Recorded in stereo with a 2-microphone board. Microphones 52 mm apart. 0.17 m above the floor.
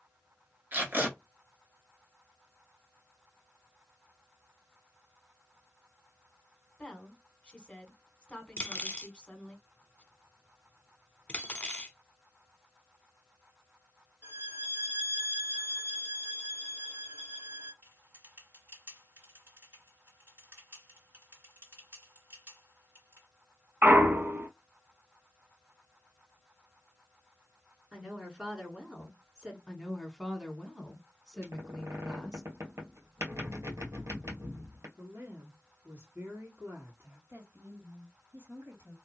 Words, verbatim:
Belle, she said, stopping short of her speech suddenly. I know her father well, said... I know her father well, said McLean at last. The lamb was very glad to have... That animal. He's hungry, Coach.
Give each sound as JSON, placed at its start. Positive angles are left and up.
{"t": 0.7, "sound": "tape being pulled", "side_deg": -40, "distance_m": 2.0}
{"t": 6.8, "sound": "a woman speaking", "side_deg": 20, "distance_m": 1.1}
{"t": 8.6, "sound": "cutlery clinking", "side_deg": 25, "distance_m": 0.7}
{"t": 14.2, "sound": "a violin", "side_deg": -45, "distance_m": 1.8}
{"t": 17.8, "sound": "typing on a keyboard", "side_deg": -40, "distance_m": 2.5}
{"t": 23.8, "sound": "a clunk", "side_deg": -35, "distance_m": 0.5}
{"t": 27.9, "sound": "a woman speaking", "side_deg": -15, "distance_m": 1.9}
{"t": 29.7, "sound": "a woman speaking", "side_deg": -5, "distance_m": 1.2}
{"t": 31.4, "sound": "a squeak", "side_deg": -70, "distance_m": 1.9}
{"t": 35.0, "sound": "a woman speaking", "side_deg": -30, "distance_m": 1.8}
{"t": 37.3, "sound": "a woman speaking", "side_deg": -50, "distance_m": 2.5}